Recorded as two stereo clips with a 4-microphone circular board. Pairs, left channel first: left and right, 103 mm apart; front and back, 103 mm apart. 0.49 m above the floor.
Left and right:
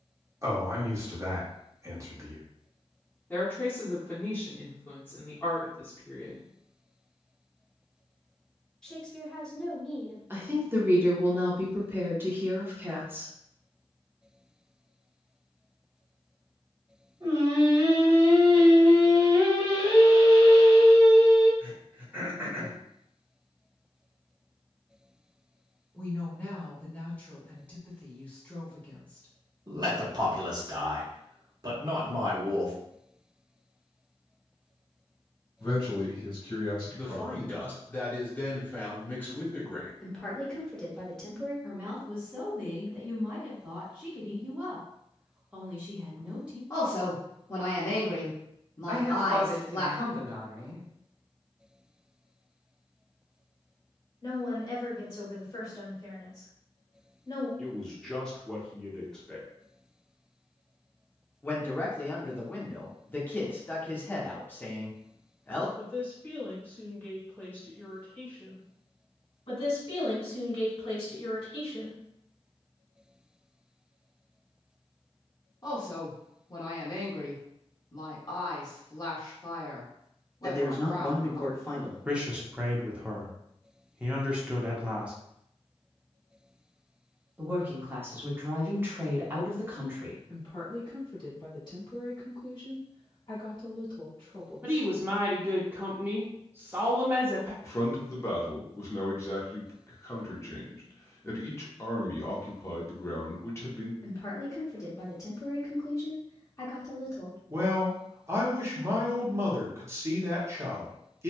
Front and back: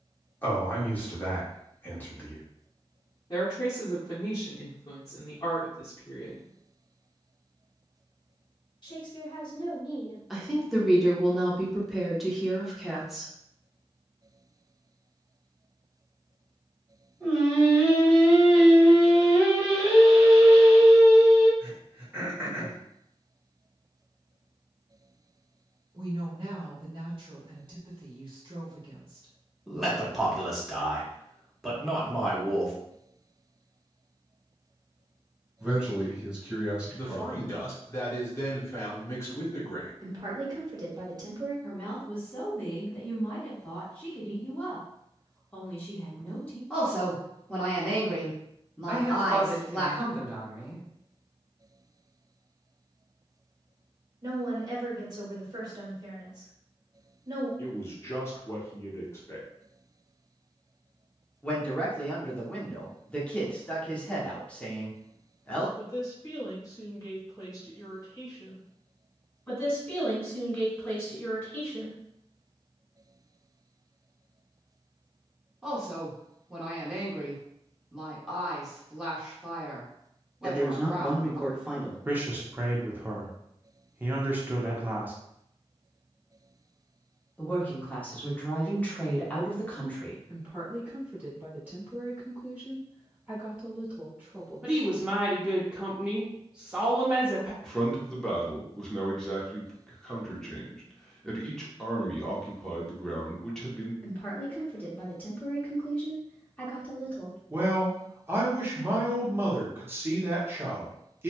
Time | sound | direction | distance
0.4 | a man speaking | 60° right | 1.0 m
3.3 | a woman speaking | 25° left | 0.8 m
8.8 | a woman speaking | 10° left | 1.0 m
10.3 | a woman speaking | 95° right | 0.7 m
17.2 | singing | 100° right | 1.7 m
21.6 | throat clearing | 135° right | 1.4 m
25.9 | a woman speaking | 165° left | 1.3 m
29.7 | a man speaking | 90° right | 1.1 m
35.6 | a man speaking | 100° left | 1.8 m
37.0 | a man speaking | 35° left | 1.1 m
40.0 | a woman speaking | 170° left | 1.1 m
41.6 | a woman speaking | 40° right | 0.9 m
46.7 | a woman speaking | 85° left | 0.9 m
48.9 | a man speaking | 120° right | 1.4 m
54.2 | a woman speaking | 140° left | 1.3 m
57.6 | a man speaking | 15° left | 0.8 m
61.4 | a man speaking | 60° left | 0.7 m
65.8 | a woman speaking | 30° left | 1.3 m
69.5 | a woman speaking | 75° left | 1.7 m
75.6 | a woman speaking | 95° left | 1.0 m
80.4 | a man speaking | 110° left | 1.1 m
82.0 | a man speaking | 150° right | 0.7 m
87.4 | a woman speaking | 55° right | 1.0 m
90.3 | a woman speaking | 110° left | 1.7 m
94.6 | a woman speaking | 115° right | 0.7 m
97.6 | a man speaking | 80° left | 0.7 m
104.0 | a woman speaking | 60° left | 0.8 m
107.5 | a man speaking | 130° right | 0.8 m